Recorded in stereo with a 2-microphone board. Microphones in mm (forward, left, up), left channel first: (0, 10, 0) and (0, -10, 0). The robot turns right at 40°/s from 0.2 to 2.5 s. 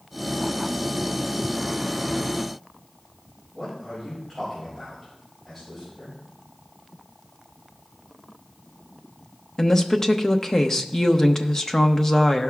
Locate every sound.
3.5 s a man speaking: 15° left (ahead or behind), 6 m
9.6 s a woman speaking: 30° left (ahead or behind), 0.9 m